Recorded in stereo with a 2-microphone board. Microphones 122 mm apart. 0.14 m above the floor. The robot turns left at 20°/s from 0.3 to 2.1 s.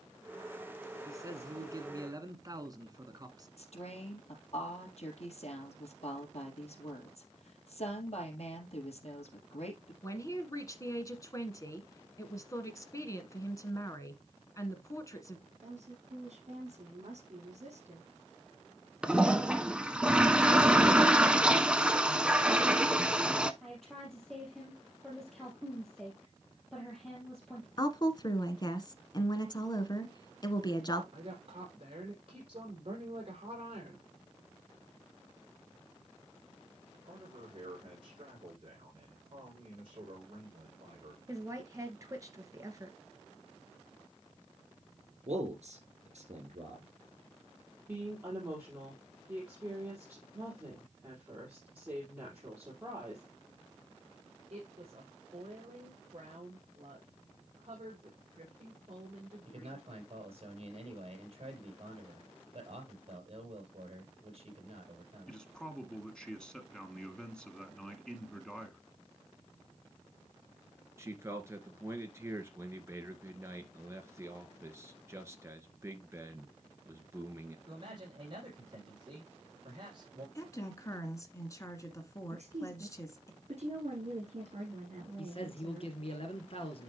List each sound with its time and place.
1.1 s a man speaking: 30° right (ahead or behind), 1.5 m
3.6 s a woman speaking: 60° left (ahead or behind), 3.5 m
10.0 s a man speaking: 25° left (ahead or behind), 1.5 m
15.5 s a woman speaking: 60° right (ahead or behind), 5.5 m
19.0 s a toilet flushing: 10° right (ahead or behind), 0.7 m
23.6 s a woman speaking: centre (ahead or behind), 3 m
27.8 s a woman speaking: 35° left (ahead or behind), 1.4 m
31.1 s a woman speaking: 50° right (ahead or behind), 6 m
37.0 s a man speaking: 45° right (ahead or behind), 7 m
41.3 s a woman speaking: 30° right (ahead or behind), 2.0 m
45.3 s a man speaking: 65° right (ahead or behind), 4.5 m
47.9 s a woman speaking: 20° right (ahead or behind), 5 m
54.5 s a woman speaking: 50° right (ahead or behind), 6.5 m
59.5 s a man speaking: 55° right (ahead or behind), 5 m
65.3 s a man speaking: 5° left (ahead or behind), 1.6 m
71.0 s a man speaking: 25° right (ahead or behind), 1.9 m
77.7 s a man speaking: 40° right (ahead or behind), 6.5 m
80.3 s a woman speaking: 25° left (ahead or behind), 1.8 m
82.3 s a woman speaking: 65° right (ahead or behind), 6 m
85.2 s a man speaking: 50° left (ahead or behind), 2.5 m